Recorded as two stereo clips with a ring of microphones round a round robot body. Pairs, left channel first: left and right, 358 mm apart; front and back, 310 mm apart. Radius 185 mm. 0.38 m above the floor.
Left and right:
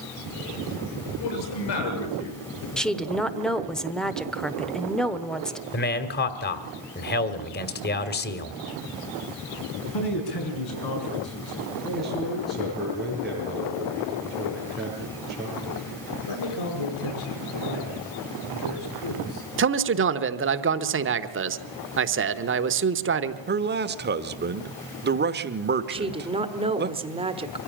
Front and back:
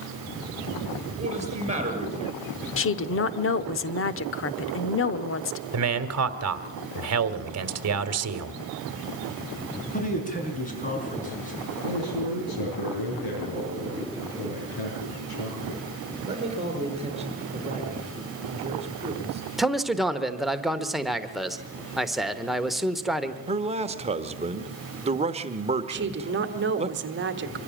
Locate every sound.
1.2 s a man speaking: 110° left, 7.5 m
2.8 s a woman speaking: 5° left, 0.9 m
5.7 s a man speaking: 150° left, 1.6 m
9.9 s a man speaking: 65° left, 6 m
11.8 s a man speaking: straight ahead, 6.5 m
16.2 s a man speaking: 110° left, 6.5 m
19.6 s a man speaking: 90° right, 1.0 m
23.5 s a man speaking: 125° right, 1.0 m
25.9 s a woman speaking: 155° right, 1.3 m